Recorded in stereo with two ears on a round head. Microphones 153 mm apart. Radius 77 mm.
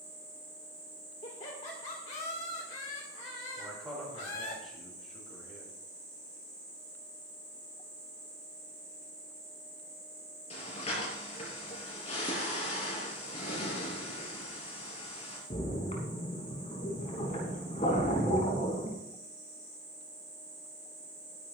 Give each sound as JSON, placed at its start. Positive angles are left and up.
{"t": 1.2, "sound": "laughter", "side_deg": 40, "distance_m": 1.8}
{"t": 3.6, "sound": "a man speaking", "side_deg": 0, "distance_m": 6.5}
{"t": 10.5, "sound": "breathing", "side_deg": 35, "distance_m": 4.5}
{"t": 15.5, "sound": "a splash", "side_deg": 40, "distance_m": 3.5}